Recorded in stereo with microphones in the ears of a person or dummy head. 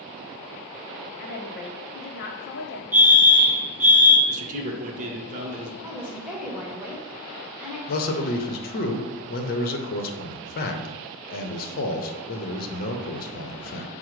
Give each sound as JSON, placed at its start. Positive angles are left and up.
{"t": 1.2, "sound": "a woman speaking", "side_deg": 55, "distance_m": 0.6}
{"t": 2.9, "sound": "a fire alarm", "side_deg": -15, "distance_m": 0.9}
{"t": 4.3, "sound": "a man speaking", "side_deg": -45, "distance_m": 0.9}
{"t": 5.8, "sound": "a woman speaking", "side_deg": -5, "distance_m": 1.1}
{"t": 7.9, "sound": "a man speaking", "side_deg": 45, "distance_m": 0.7}